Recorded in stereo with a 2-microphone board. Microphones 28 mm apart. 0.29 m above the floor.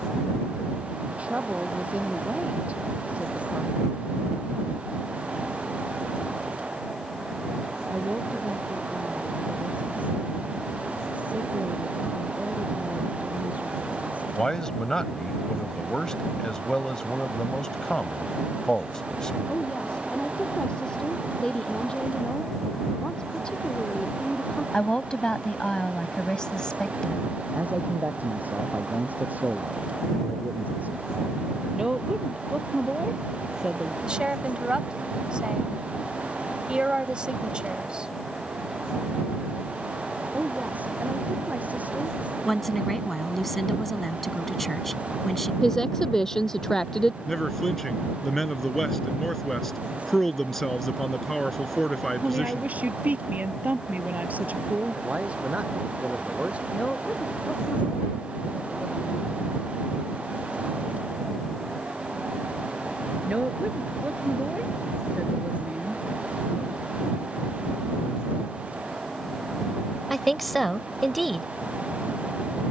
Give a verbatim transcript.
"Trouble within the weight," said the carpenter. I woke against the hour of the reckoning. It waited and ordered life for miserable life. Why is monotony one of the worst as well as one of the most common faults of speech? Oh yes, and I think my sister, Lady Angela, you know, wants particularly for you to come. I walked about the aisle like a restless spectre. As I came back to myself, I glanced at Solway, who had written this. No, it wouldn't. Look, my boy, said the... The sheriff interrupted him, saying, "Here are the signatures." Oh yes, and I think my sister... Once in a great while, Lucinda was allowed to go to church when she... His exhibitions attracted it. Never flinching, the men of the West and Northwest hurled themselves upon the powerful fortified Only position. I wish you'd beat me and thump me when I'm such a fool. Why is monotony one of the worst? No, it wouldn't. Look, my boy. No, it wouldn't. Look, my boy, said the little man. I think so, indeed.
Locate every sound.
1.1 s a woman speaking: 50° right (ahead or behind)
7.9 s a woman speaking: 65° right (ahead or behind)
14.3 s a man speaking: 25° left (ahead or behind)
19.5 s a woman speaking: 35° left (ahead or behind)
24.7 s a woman speaking: 35° left (ahead or behind)
27.5 s a man speaking: 75° right (ahead or behind)
31.7 s a woman speaking: 20° right (ahead or behind)
34.0 s a woman speaking: 35° right (ahead or behind)
40.3 s a woman speaking: 65° right (ahead or behind)
42.5 s a woman speaking: 10° left (ahead or behind)
45.6 s a woman speaking: 20° left (ahead or behind)
47.3 s a man speaking: 15° left (ahead or behind)
52.2 s a woman speaking: 65° right (ahead or behind)
55.0 s a man speaking: 45° right (ahead or behind)
56.7 s a woman speaking: 30° left (ahead or behind)
63.2 s a woman speaking: 50° right (ahead or behind)
70.1 s a woman speaking: 5° left (ahead or behind)